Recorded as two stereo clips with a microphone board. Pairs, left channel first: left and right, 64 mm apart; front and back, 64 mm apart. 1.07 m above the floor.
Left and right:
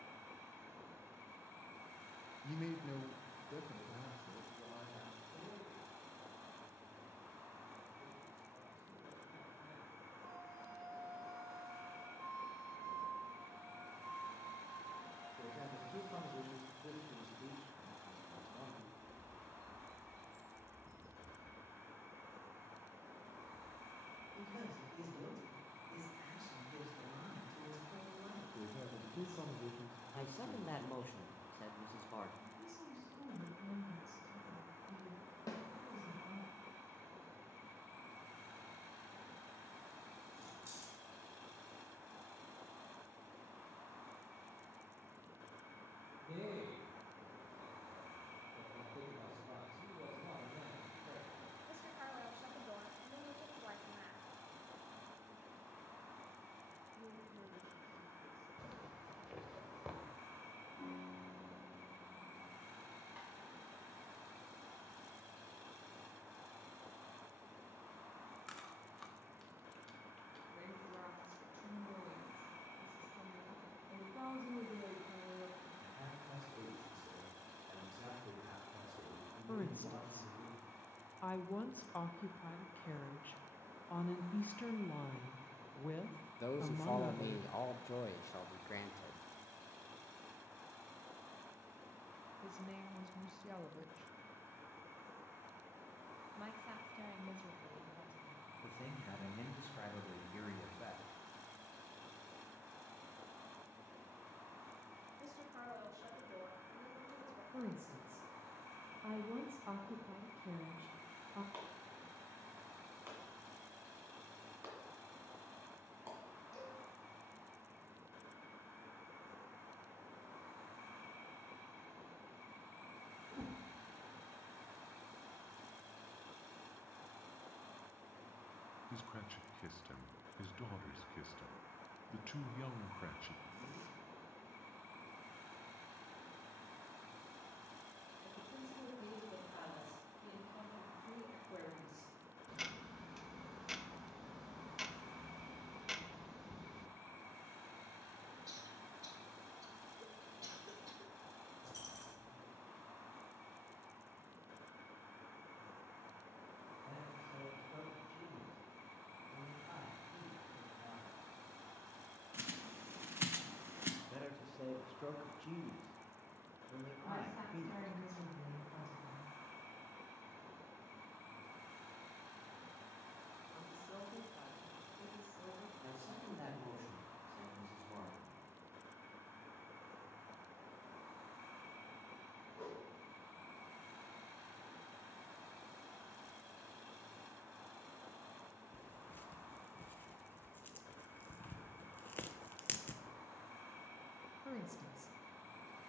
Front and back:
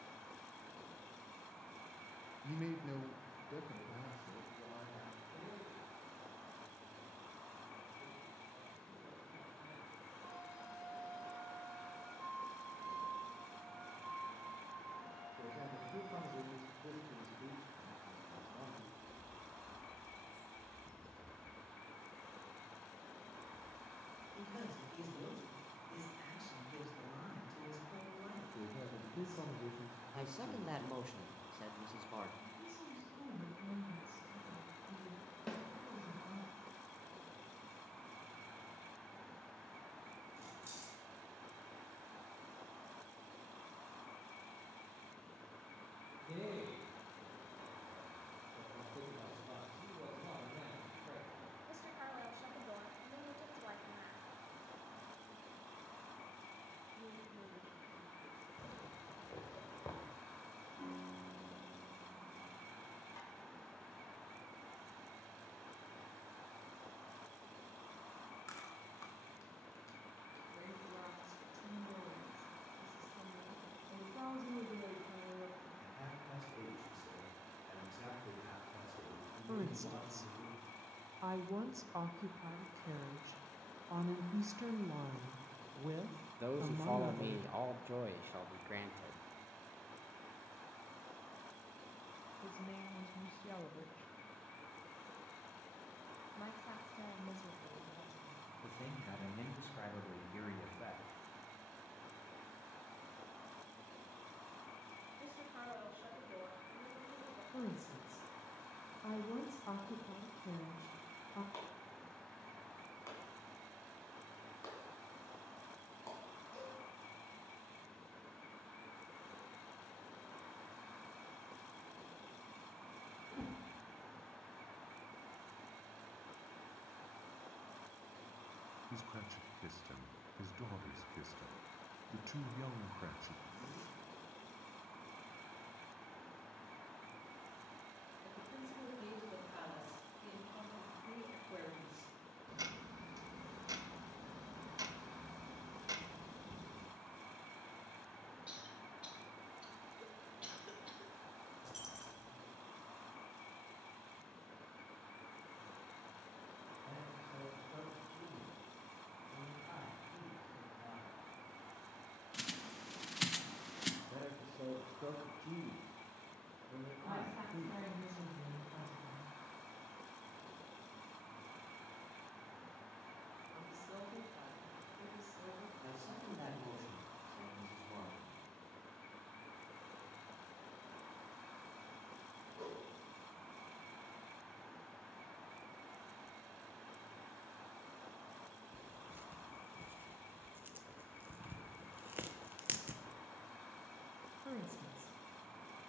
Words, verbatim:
You made no difference, honestly. So again, there's two conversations, fifteen feet. Um, Because he is guilty, his action gives the lie to his whole life. So again, there's two conversations. I second that motion, said Missus Barton. This seems cool and unprecedented, and surprising odd. Nay. I've taken my spots. He was not a man to be trifled with. Mister Carlyle shut the door and then looked at his wife and laughed. Your narration suffers. Great drafts for two millions, Missus Kenmore. And a thousand a day, Carlyle. At half past eight, sir. At exactly half past eight. For instance, I once occupied a carriage on an eastern line with those who follow other, me, all joy shall be granted. His name was Musyalovich. Mike sat staring miserably ahead of him. The thing had an indescribably eerie effect. Mister Carlyle shut the door and then looked at his wife. For instance, I once occupied a carriage. On His Cratchit kissed him. His daughters kissed him. The two young Cratchits. At the principal gate of the palace, he encountered three equerries. Excellent cook, cheese. twenty-five, please, take five. Better to say a stroke of cheese. twenty-five, I sat please. Staring miserably in front of him. On the silver platter, there was silver. I second that motion, said Missus Barton. For instance,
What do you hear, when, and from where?
2.4 s a man speaking: 170° left, 0.6 m; by 5.2 s 25° left, 1.5 m
5.3 s a man speaking: 130° left, 3 m
10.2 s a flute: 110° right, 4.5 m
15.4 s a man speaking: 175° left, 1.6 m
19.0 s a bird: 75° right, 1.8 m
24.4 s a man speaking: 85° right, 3 m
28.6 s a man speaking: 20° left, 0.9 m
30.1 s a man speaking: 115° left, 0.7 m
32.4 s a woman speaking: 125° right, 4 m
35.5 s a snare drum: 80° left, 1.4 m
40.4 s keys jangling: 135° right, 1.8 m
46.2 s a man speaking: 115° right, 1.5 m
51.7 s a woman speaking: 140° right, 1.0 m
57.0 s a woman speaking: 130° right, 1.2 m
58.6 s a zipper: 10° right, 1.2 m
60.8 s a guitar: 55° left, 3 m
63.2 s tapping: 30° right, 1.6 m
68.5 s chewing: 10° left, 1.2 m
70.5 s a woman speaking: 150° right, 1.4 m
75.8 s a man speaking: 90° right, 3 m
79.5 s a woman speaking: 150° left, 0.6 m
86.4 s a man speaking: 125° left, 0.5 m
92.4 s a woman speaking: 25° right, 0.6 m
96.4 s a woman speaking: 25° right, 1.0 m
98.6 s a man speaking: 40° left, 1.1 m
105.2 s a woman speaking: 120° right, 1.8 m
107.5 s a woman speaking: 35° right, 0.7 m
111.5 s chopping: 40° right, 2 m
116.5 s a cowbell: 60° left, 5 m
123.3 s a whoosh: 85° right, 0.9 m
128.9 s a man speaking: 160° left, 0.5 m
133.5 s a zipper: 45° right, 0.9 m
138.2 s a woman speaking: 100° left, 3 m
142.5 s ticking: 175° right, 0.5 m
148.5 s a cough: 110° right, 1.7 m
151.7 s a dropped coin: 100° left, 2.5 m
156.8 s a man speaking: 120° right, 4.5 m
162.3 s a bird: 90° right, 0.6 m
164.1 s a man speaking: 175° right, 0.8 m
167.0 s a woman speaking: 125° left, 4.5 m
173.5 s a woman speaking: 150° left, 1.5 m
175.8 s a man speaking: 140° right, 2.5 m
182.5 s a whoosh: 145° left, 2.5 m
188.7 s tearing paper: 135° left, 0.5 m
194.4 s a woman speaking: 170° left, 0.7 m